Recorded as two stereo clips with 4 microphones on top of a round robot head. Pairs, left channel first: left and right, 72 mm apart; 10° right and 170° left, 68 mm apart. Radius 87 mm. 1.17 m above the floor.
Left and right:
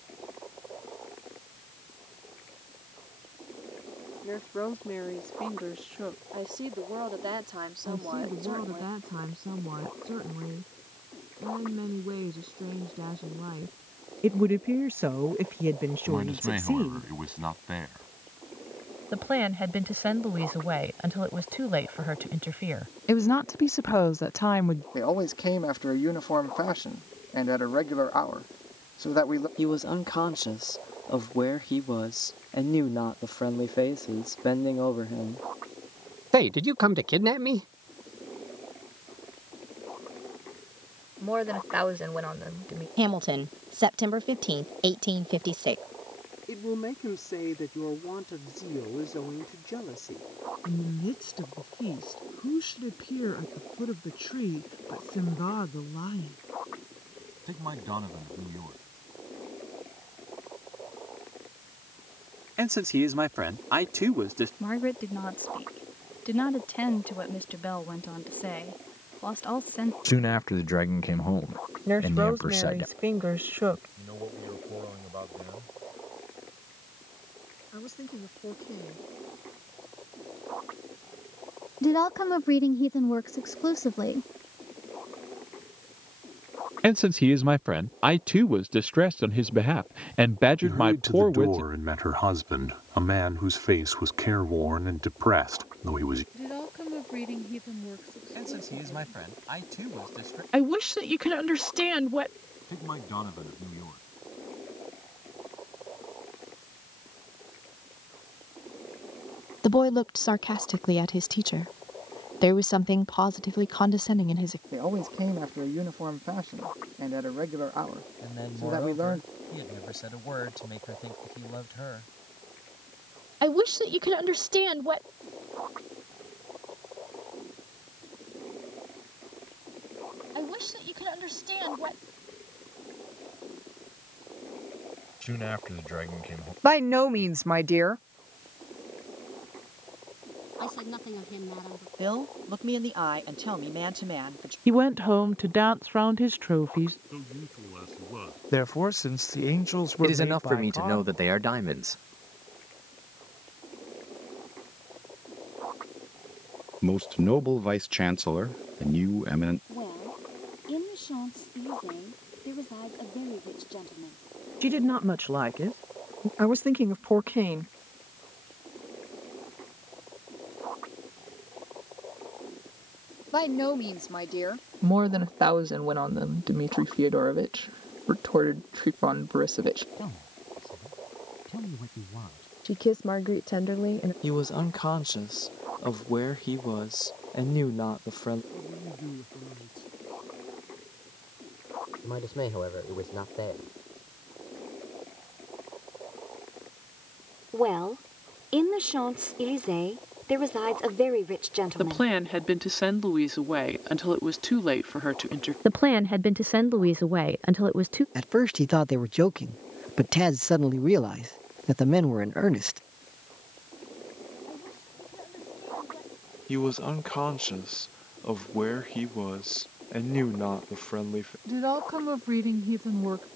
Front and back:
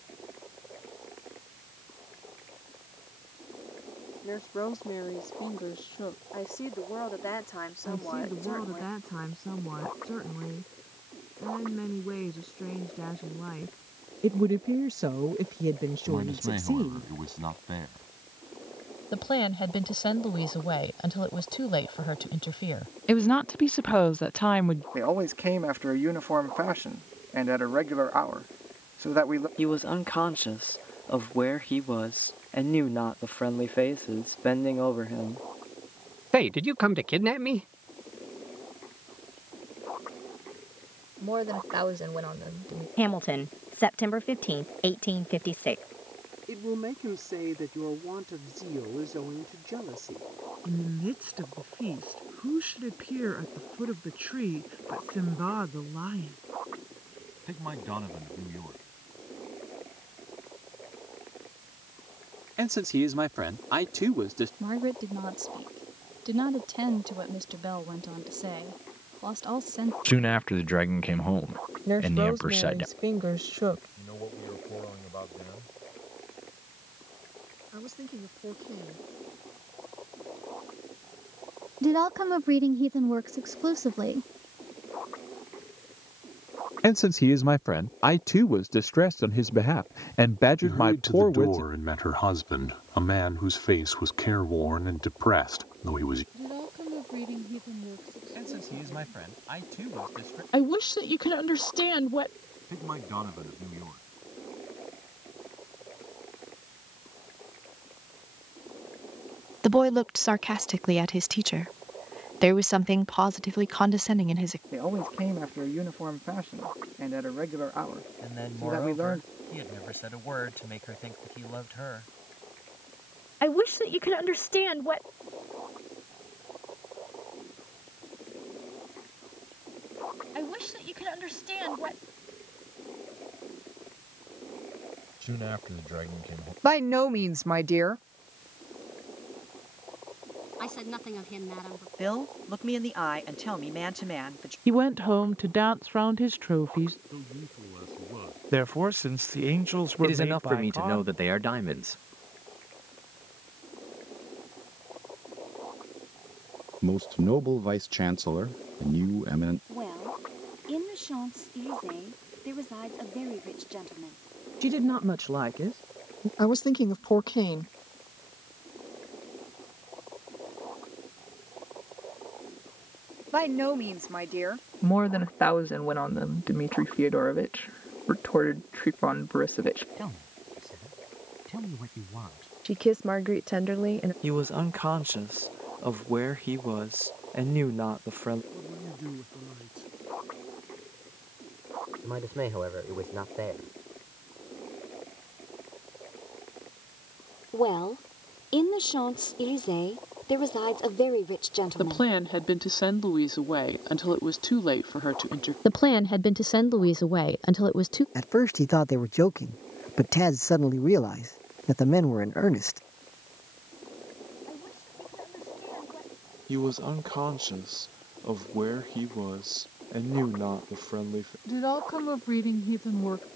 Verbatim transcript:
Miss Rosemary's fingers shook. I see the world at that time somewhat, I see the world certainly. at that time somewhat, certainly. And in many ways a strange, dashing life. It would appear so if he had been sure he'd succeed. However, it was not there. The plan had been to send Louise away until it was too late for her to interfere. It was not to be supposed that time would... They always came after a uniform fashion, and at a regular hour, so that we... He was unconscious of where he was, and knew not the friendly faces bending over him. Hey, did you come to kidnap me? More than a thousand went on them to me. Hamilton, September fifteenth, eighteen fifty-six. It will make him say that your want of zeal is owing to jealousy. In the midst of the feast, who should appear at the foot of the tree but Simba the lion? Take Mike Donovan of New York. And since he is my friend, I too was dis- Margaret did not speak, did not attend to what Mister Bell went on to say, lost all sense. Soon after the dragon came home, Nurse and the Rosemary's Emperor sat down. fingers shook. You know what we were quarreling about then? I was thinking of poor King. Did all come of reading heathen works exclusively? And since he is my friend, I too was distressed on his behalf, and badgered my poor wits. He hurried to the door and met her husband, a man whose face was careworn and depressed, though he was... Did all come of reading heathen works exclusively? And since he is my friend, I too was distressed. I wish that you could understand what... Take Mike Donovan of New York. The boy looked sarcastically at his teacher. There was something positively condescending in his... They always came after a uniform fashion, and at a regular hour. And then, so moreover, that we learned... he had never said a word to make her think that he loved her. I wish that you could understand what... I wish that you could understand what... Soon after the dragon came home. By no means, my dear. I said nothing of him, madam. Bill, look me in the eye and tell me man to man that... He went home to dance round his trophies. So youthful as he was. Therefore, since the angels were... It is enough for me God, to know that they are diamonds. Most noble Vice-Chancellor, a new eminent... Well, in the Champs-Élysées, there resides a very rich gentleman. She did not much like it. I was thinking of poor Cain. By no means, my dear. More than a thousand went on them, Dmitri Fyodorovich, retorted Trifon Borisovich. Tell me, I said. Tell me what you want. She kissed Marguerite tenderly, and... He was unconscious of where he was, and knew not the friend... What will you do with the light? To my dismay, however, it was not there. Well, in the Champs-Élysées, there resides a very rich gentleman. The plan had been to send Louise away until it was too late for her to enter. The plan had been to send Louise away until it was too... At first he thought they were joking, but Taz suddenly realized that the men were in earnest. He was unconscious of where he was and knew not the friendly... Did all come of reading heathen work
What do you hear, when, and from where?
4.2 s a woman speaking: 30° left; by 6.2 s 15° right
6.3 s a woman speaking: 65° right
7.8 s a woman speaking: 100° right
14.2 s a woman speaking: 150° right
16.1 s a man speaking: 165° right
19.1 s a woman speaking: 20° right
23.1 s a woman speaking: 60° left
24.9 s a man speaking: 115° left
29.6 s a man speaking: 55° left
36.3 s a man speaking: 115° right
41.2 s a woman speaking: 160° right
43.0 s a woman speaking: 80° right
46.5 s a woman speaking: 130° left
50.6 s a woman speaking: 100° left
57.5 s a man speaking: 120° right
62.6 s a man speaking: 140° right
64.6 s a woman speaking: 160° left
70.0 s a man speaking: 60° left
71.9 s a woman speaking: 150° right
74.0 s a man speaking: 50° right
77.7 s a woman speaking: 135° left
81.8 s a woman speaking: 130° left
86.8 s a man speaking: 20° right
90.6 s a man speaking: 45° right
96.3 s a woman speaking: 165° left
98.3 s a man speaking: 135° right
100.5 s a woman speaking: 5° right
102.7 s a man speaking: 125° left
109.6 s a woman speaking: 85° left
114.7 s a man speaking: 120° right
118.2 s a man speaking: 50° left
123.4 s a woman speaking: 70° right
130.3 s a woman speaking: 110° right
135.2 s a man speaking: 170° left
136.6 s a woman speaking: 145° right
140.6 s a woman speaking: 65° left
142.0 s a man speaking: 95° right
144.7 s a woman speaking: 140° right
147.1 s a man speaking: 170° right
148.5 s a man speaking: 120° left
150.0 s a man speaking: 135° right
156.8 s a man speaking: 170° right
159.7 s a woman speaking: 90° left
164.6 s a woman speaking: 150° right
166.4 s a woman speaking: 25° right
173.3 s a woman speaking: 110° left
174.8 s a woman speaking: 80° right
180.0 s a man speaking: 85° left
182.7 s a woman speaking: 90° left
184.2 s a man speaking: 110° left
188.5 s a man speaking: 95° left
192.0 s a man speaking: 110° left
197.5 s a woman speaking: 15° right
201.8 s a woman speaking: straight ahead
205.7 s a woman speaking: 25° right
208.2 s a man speaking: 15° right
214.5 s a woman speaking: 40° left
216.5 s a man speaking: 170° left
221.5 s a woman speaking: 45° right